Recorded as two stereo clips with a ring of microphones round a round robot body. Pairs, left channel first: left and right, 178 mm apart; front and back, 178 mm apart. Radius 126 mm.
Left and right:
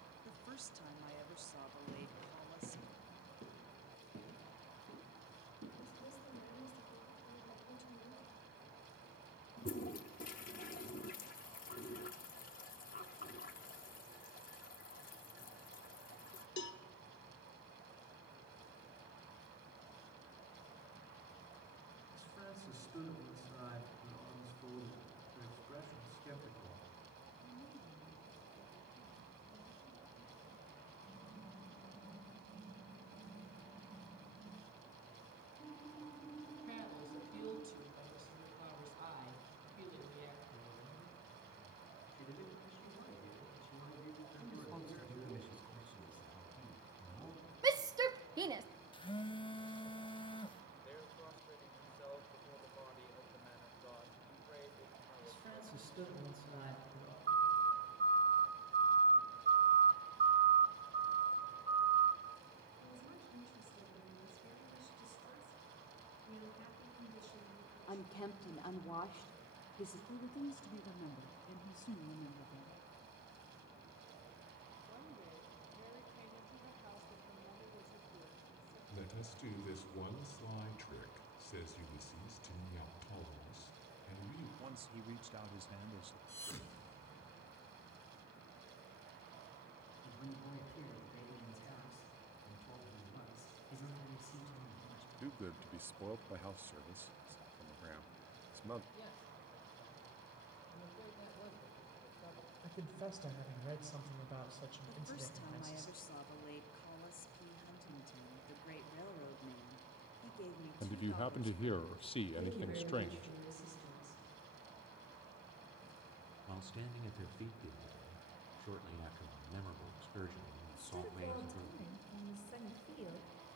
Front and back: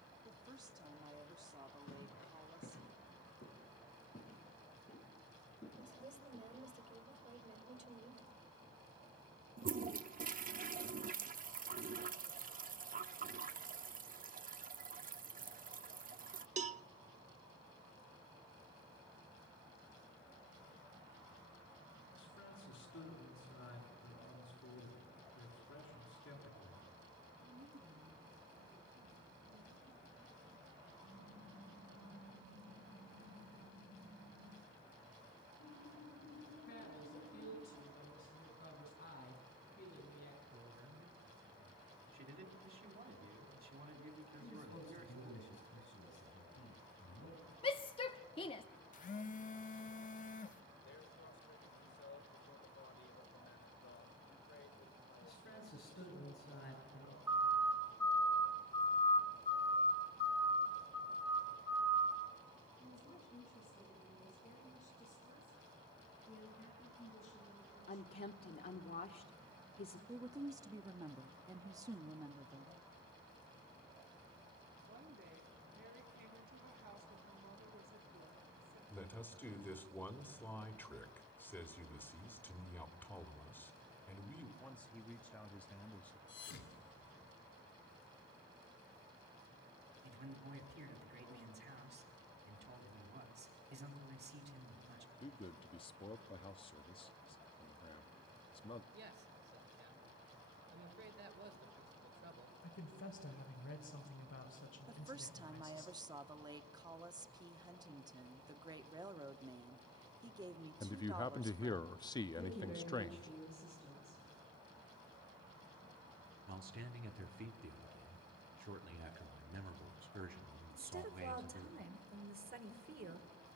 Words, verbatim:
The first time I ever saw the Lake Colosseum. Is this the man who's the king of Lake Colosseum? Francis stood on the side, her arms folded, her expression skeptical. Pat was appealed to by Missus McFarland's eye, feeling the actor. She did it because she wanted you. She wanted you with her brother. Mister Penis! Francis stood on one side. He was much interested in and was very much distressed. He had a happy condition. Unkempt and unwashed, his there were things to be remembered, and he soon remembered them. One day, Mary came into her house with her mother was at work. Let us do this one sly trick, says Ulysses to Neoptolemus. And we, once he reached out his hand as and when the boy appeared at the great man's house and told him he was, his uncle received him with much. Too good to be spoiled by house service, said Telegram. His mother. Yes, I'm afraid that was the trouble. I confessed to having read something about such an incident. The first time I ever saw the late Collis P. Huntington, the great railroad man, he gave me two. And if you happen to hear or see anything strange, while standing at their feet the other day, shortly after my memorable excursion in the salt waves of the... Instead of volunteering in the sunny field,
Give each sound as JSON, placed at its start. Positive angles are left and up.
{"t": 0.2, "sound": "a woman speaking", "azimuth_deg": -110, "distance_m": 1.0}
{"t": 1.9, "sound": "footsteps", "azimuth_deg": -45, "distance_m": 5.5}
{"t": 5.8, "sound": "a woman speaking", "azimuth_deg": 135, "distance_m": 3.0}
{"t": 9.6, "sound": "a toilet flushing", "azimuth_deg": 140, "distance_m": 0.8}
{"t": 16.6, "sound": "a cowbell", "azimuth_deg": 130, "distance_m": 0.7}
{"t": 22.1, "sound": "a man speaking", "azimuth_deg": -20, "distance_m": 7.5}
{"t": 27.4, "sound": "a woman speaking", "azimuth_deg": -165, "distance_m": 5.5}
{"t": 31.0, "sound": "typing on a keyboard", "azimuth_deg": 0, "distance_m": 3.5}
{"t": 36.7, "sound": "a woman speaking", "azimuth_deg": -55, "distance_m": 6.0}
{"t": 40.5, "sound": "a man speaking", "azimuth_deg": -160, "distance_m": 5.5}
{"t": 42.1, "sound": "a man speaking", "azimuth_deg": 145, "distance_m": 3.5}
{"t": 44.4, "sound": "a man speaking", "azimuth_deg": -5, "distance_m": 7.0}
{"t": 47.6, "sound": "a shout", "azimuth_deg": -40, "distance_m": 0.7}
{"t": 48.9, "sound": "a phone buzzing", "azimuth_deg": 35, "distance_m": 0.7}
{"t": 50.8, "sound": "a man speaking", "azimuth_deg": 5, "distance_m": 2.5}
{"t": 55.2, "sound": "a man speaking", "azimuth_deg": -50, "distance_m": 9.0}
{"t": 57.3, "sound": "a siren", "azimuth_deg": -100, "distance_m": 2.5}
{"t": 62.8, "sound": "a woman speaking", "azimuth_deg": -70, "distance_m": 8.0}
{"t": 67.9, "sound": "a woman speaking", "azimuth_deg": 30, "distance_m": 1.4}
{"t": 70.1, "sound": "a woman speaking", "azimuth_deg": 115, "distance_m": 0.8}
{"t": 74.9, "sound": "a woman speaking", "azimuth_deg": -150, "distance_m": 1.6}
{"t": 78.9, "sound": "a man speaking", "azimuth_deg": 80, "distance_m": 1.9}
{"t": 84.6, "sound": "a man speaking", "azimuth_deg": -75, "distance_m": 0.7}
{"t": 86.3, "sound": "a thud", "azimuth_deg": 15, "distance_m": 2.5}
{"t": 90.0, "sound": "a man speaking", "azimuth_deg": 155, "distance_m": 5.0}
{"t": 95.2, "sound": "a man speaking", "azimuth_deg": -20, "distance_m": 0.8}
{"t": 98.9, "sound": "a man speaking", "azimuth_deg": 160, "distance_m": 3.5}
{"t": 102.6, "sound": "a woman speaking", "azimuth_deg": -25, "distance_m": 2.5}
{"t": 104.9, "sound": "a woman speaking", "azimuth_deg": 120, "distance_m": 1.3}
{"t": 110.8, "sound": "a man speaking", "azimuth_deg": 55, "distance_m": 0.6}
{"t": 112.4, "sound": "a woman speaking", "azimuth_deg": -85, "distance_m": 9.5}
{"t": 116.5, "sound": "a man speaking", "azimuth_deg": -150, "distance_m": 1.7}
{"t": 120.7, "sound": "a woman speaking", "azimuth_deg": 150, "distance_m": 2.5}